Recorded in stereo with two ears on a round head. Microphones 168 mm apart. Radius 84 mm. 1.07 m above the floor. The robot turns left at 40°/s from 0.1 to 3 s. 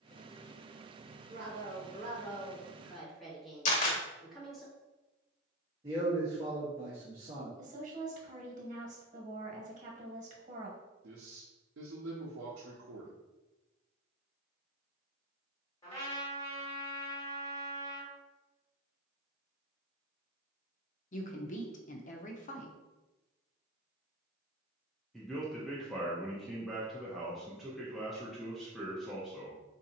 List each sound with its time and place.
1.3 s a woman speaking: 110° right, 1.5 m; by 4.7 s straight behind, 1.5 m
3.6 s a camera shutter: 40° left (ahead or behind), 0.9 m
5.8 s a man speaking: 25° right (ahead or behind), 1.2 m
7.6 s a woman speaking: 40° right (ahead or behind), 1.1 m
11.0 s a man speaking: 70° right (ahead or behind), 0.7 m
15.8 s a trumpet: 20° left (ahead or behind), 1.8 m
21.1 s a woman speaking: 40° left (ahead or behind), 0.6 m
25.1 s a man speaking: centre (ahead or behind), 0.6 m